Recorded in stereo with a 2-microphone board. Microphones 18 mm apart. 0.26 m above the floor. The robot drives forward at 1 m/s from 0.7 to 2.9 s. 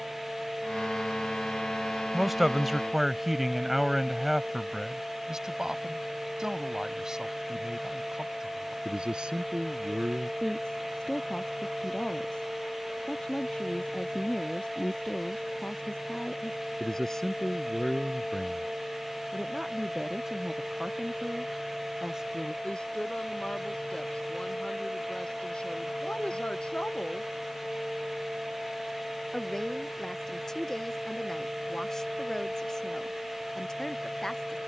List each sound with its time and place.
2.1 s a man speaking: 15° right (ahead or behind)
5.3 s a man speaking: 40° right (ahead or behind)
8.8 s a man speaking: 65° right (ahead or behind)
10.4 s a woman speaking: 55° left (ahead or behind)
16.8 s a man speaking: 25° left (ahead or behind)
19.3 s a woman speaking: 30° right (ahead or behind)
22.6 s a woman speaking: 60° left (ahead or behind)
29.3 s a woman speaking: 25° left (ahead or behind)